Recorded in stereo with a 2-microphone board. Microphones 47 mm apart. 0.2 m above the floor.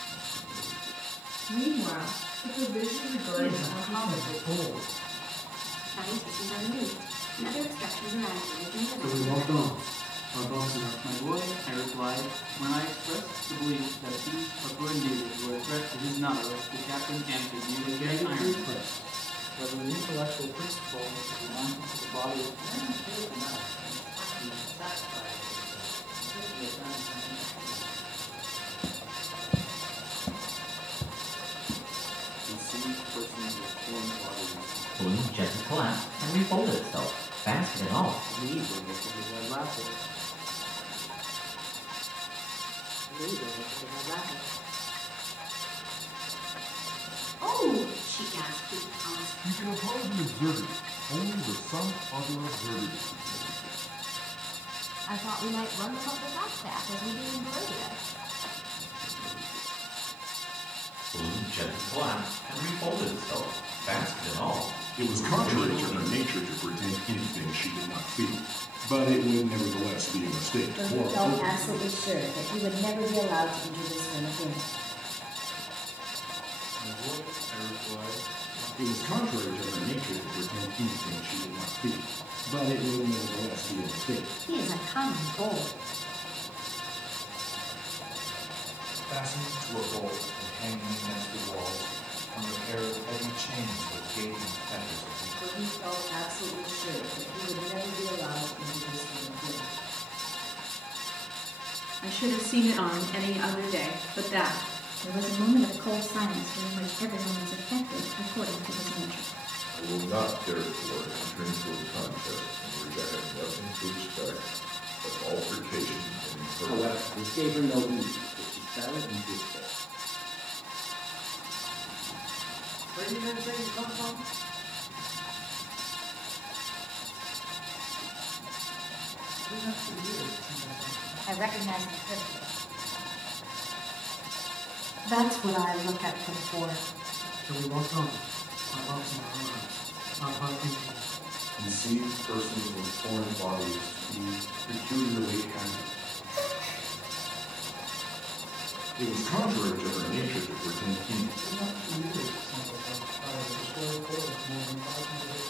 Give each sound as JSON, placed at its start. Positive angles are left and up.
{"t": 1.5, "sound": "a woman speaking", "side_deg": 35, "distance_m": 4.0}
{"t": 3.4, "sound": "a woman speaking", "side_deg": 35, "distance_m": 1.3}
{"t": 6.0, "sound": "a woman speaking", "side_deg": 15, "distance_m": 2.0}
{"t": 9.0, "sound": "a man speaking", "side_deg": -45, "distance_m": 2.5}
{"t": 11.0, "sound": "a man speaking", "side_deg": -30, "distance_m": 1.7}
{"t": 17.8, "sound": "a man speaking", "side_deg": 15, "distance_m": 1.3}
{"t": 19.6, "sound": "a man speaking", "side_deg": -30, "distance_m": 1.5}
{"t": 22.6, "sound": "a man speaking", "side_deg": -35, "distance_m": 3.0}
{"t": 28.8, "sound": "footsteps", "side_deg": 5, "distance_m": 0.6}
{"t": 32.5, "sound": "a man speaking", "side_deg": -45, "distance_m": 2.5}
{"t": 35.0, "sound": "a man speaking", "side_deg": 35, "distance_m": 4.0}
{"t": 38.3, "sound": "a woman speaking", "side_deg": -15, "distance_m": 2.0}
{"t": 43.1, "sound": "a woman speaking", "side_deg": -10, "distance_m": 3.0}
{"t": 47.4, "sound": "a woman speaking", "side_deg": -50, "distance_m": 1.9}
{"t": 49.4, "sound": "a man speaking", "side_deg": 25, "distance_m": 1.1}
{"t": 55.1, "sound": "a woman speaking", "side_deg": 5, "distance_m": 1.1}
{"t": 61.1, "sound": "a man speaking", "side_deg": 0, "distance_m": 4.5}
{"t": 65.0, "sound": "a man speaking", "side_deg": -5, "distance_m": 1.5}
{"t": 70.8, "sound": "a woman speaking", "side_deg": -30, "distance_m": 1.2}
{"t": 76.8, "sound": "a man speaking", "side_deg": 5, "distance_m": 3.0}
{"t": 78.8, "sound": "a man speaking", "side_deg": 5, "distance_m": 1.3}
{"t": 84.5, "sound": "a woman speaking", "side_deg": 15, "distance_m": 1.2}
{"t": 89.1, "sound": "a man speaking", "side_deg": 0, "distance_m": 4.5}
{"t": 95.4, "sound": "a woman speaking", "side_deg": -50, "distance_m": 2.0}
{"t": 102.0, "sound": "a woman speaking", "side_deg": 0, "distance_m": 2.5}
{"t": 105.0, "sound": "a woman speaking", "side_deg": -30, "distance_m": 2.5}
{"t": 109.7, "sound": "a man speaking", "side_deg": -25, "distance_m": 5.0}
{"t": 116.7, "sound": "a man speaking", "side_deg": -35, "distance_m": 3.0}
{"t": 123.0, "sound": "a man speaking", "side_deg": -45, "distance_m": 3.0}
{"t": 129.4, "sound": "a man speaking", "side_deg": 5, "distance_m": 4.0}
{"t": 131.3, "sound": "a woman speaking", "side_deg": -25, "distance_m": 1.0}
{"t": 135.1, "sound": "a woman speaking", "side_deg": -20, "distance_m": 1.2}
{"t": 137.4, "sound": "a man speaking", "side_deg": -30, "distance_m": 1.4}
{"t": 141.6, "sound": "a man speaking", "side_deg": -35, "distance_m": 5.0}
{"t": 146.3, "sound": "a gasp", "side_deg": -80, "distance_m": 1.5}
{"t": 149.0, "sound": "a man speaking", "side_deg": 10, "distance_m": 1.7}
{"t": 151.4, "sound": "a man speaking", "side_deg": -5, "distance_m": 4.5}